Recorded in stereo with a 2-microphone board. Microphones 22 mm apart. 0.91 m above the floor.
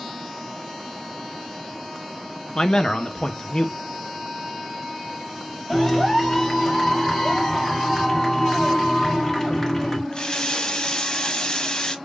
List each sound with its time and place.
2.5 s a man speaking: 40° left (ahead or behind), 0.8 m
5.7 s a clap: 25° left (ahead or behind), 1.9 m
10.1 s a running tap: 40° left (ahead or behind), 0.9 m